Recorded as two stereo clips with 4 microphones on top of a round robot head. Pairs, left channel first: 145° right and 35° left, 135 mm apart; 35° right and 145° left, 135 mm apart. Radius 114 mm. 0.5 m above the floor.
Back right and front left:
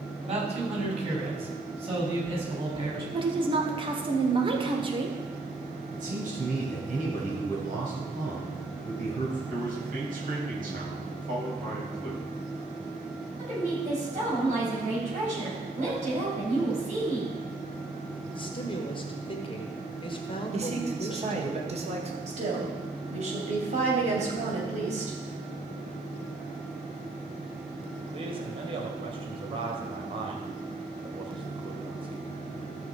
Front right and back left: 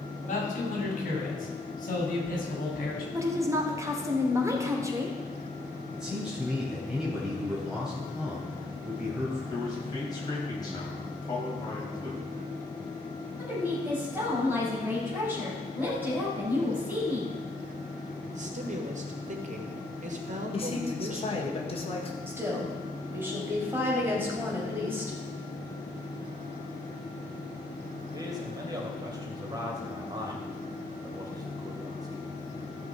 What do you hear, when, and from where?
0.2 s a man speaking: 5° right, 3.5 m; by 3.0 s 15° right, 5 m
3.1 s a woman speaking: 80° left, 2 m
5.9 s a man speaking: 60° left, 3 m
9.5 s a man speaking: 25° left, 4.5 m
13.4 s a woman speaking: 70° left, 4.5 m
18.3 s a man speaking: 165° left, 1.8 m
20.5 s a man speaking: 5° left, 1.9 m
22.3 s a woman speaking: 70° left, 3.5 m
28.1 s a man speaking: 85° left, 2.5 m